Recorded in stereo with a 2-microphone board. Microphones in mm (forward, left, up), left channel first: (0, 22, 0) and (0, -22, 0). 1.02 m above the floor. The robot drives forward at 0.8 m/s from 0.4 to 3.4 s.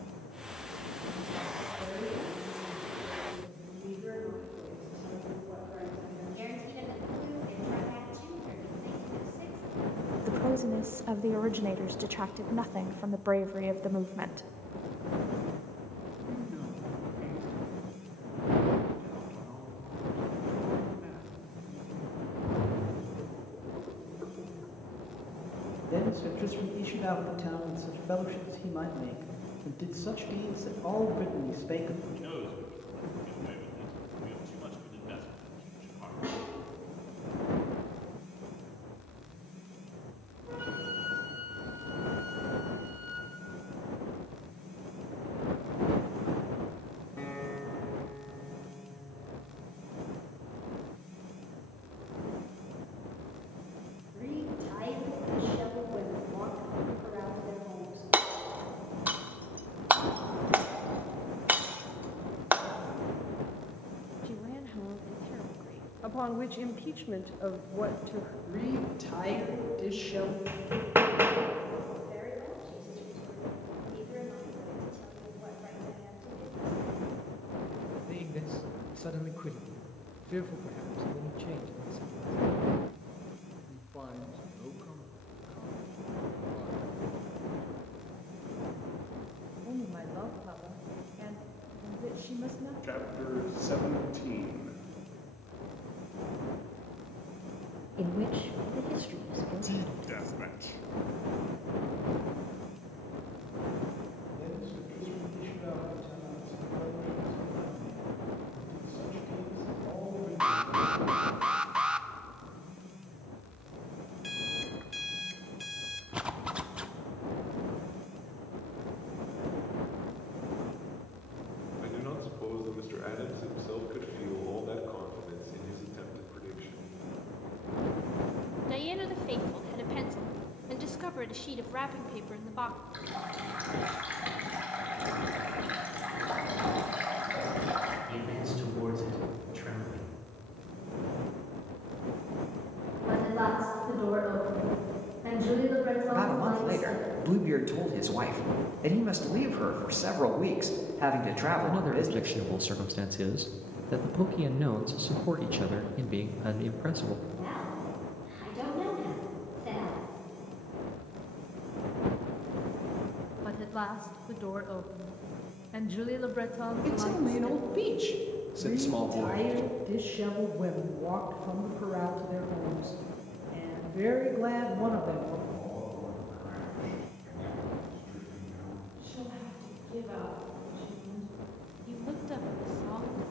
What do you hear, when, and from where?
1.7 s a woman speaking: 70° right (ahead or behind), 2 m; by 6.2 s 45° right (ahead or behind), 2.5 m
6.3 s a woman speaking: 85° right, 5 m
10.2 s a woman speaking: 60° right (ahead or behind), 0.5 m
16.2 s a man speaking: 45° right (ahead or behind), 2 m
22.4 s a splash: 5° right (ahead or behind), 1.6 m
25.9 s a man speaking: 60° left (ahead or behind), 1.7 m
32.1 s a man speaking: 5° left (ahead or behind), 2.5 m
36.2 s a snare drum: 60° right (ahead or behind), 5.5 m
40.5 s a flute: 55° right (ahead or behind), 4.5 m
47.2 s a guitar: 65° left (ahead or behind), 2.5 m
54.1 s a woman speaking: 50° right (ahead or behind), 2.5 m
58.1 s hammering: 40° right (ahead or behind), 0.7 m
64.2 s a woman speaking: 35° left (ahead or behind), 1.0 m
66.0 s a woman speaking: 45° left (ahead or behind), 0.7 m
68.5 s a woman speaking: 5° left (ahead or behind), 2.5 m
70.5 s hammering: 60° right (ahead or behind), 0.6 m
72.0 s a woman speaking: 25° right (ahead or behind), 4.5 m
78.1 s a man speaking: 30° left (ahead or behind), 0.9 m
83.7 s a man speaking: 5° left (ahead or behind), 1.0 m
89.7 s a woman speaking: 60° right (ahead or behind), 1.4 m
92.8 s a man speaking: 80° left, 1.4 m
98.0 s a woman speaking: 35° right (ahead or behind), 0.7 m
99.6 s a man speaking: 70° left (ahead or behind), 0.7 m
104.3 s a man speaking: 55° left (ahead or behind), 4.5 m
110.4 s an alarm: 20° right (ahead or behind), 0.5 m
114.2 s an alarm clock: 5° left (ahead or behind), 0.9 m
116.1 s a zipper: 20° right (ahead or behind), 0.6 m
121.8 s a man speaking: 55° left (ahead or behind), 2 m
128.7 s a woman speaking: 15° left (ahead or behind), 0.8 m
132.9 s a running tap: 40° right (ahead or behind), 2 m
138.1 s a man speaking: 15° right (ahead or behind), 3.5 m
143.1 s a woman speaking: 75° right (ahead or behind), 3.5 m
146.1 s a man speaking: 70° right (ahead or behind), 1.5 m
151.6 s a man speaking: 40° right (ahead or behind), 1.0 m
157.2 s a woman speaking: 20° right (ahead or behind), 2.5 m
163.4 s a woman speaking: 25° left (ahead or behind), 0.8 m
166.8 s a man speaking: centre (ahead or behind), 1.8 m
168.6 s a woman speaking: 60° right (ahead or behind), 1.3 m
175.5 s a man speaking: 45° left (ahead or behind), 4 m
178.9 s a woman speaking: 50° right (ahead or behind), 4 m
181.9 s a woman speaking: 15° right (ahead or behind), 1.7 m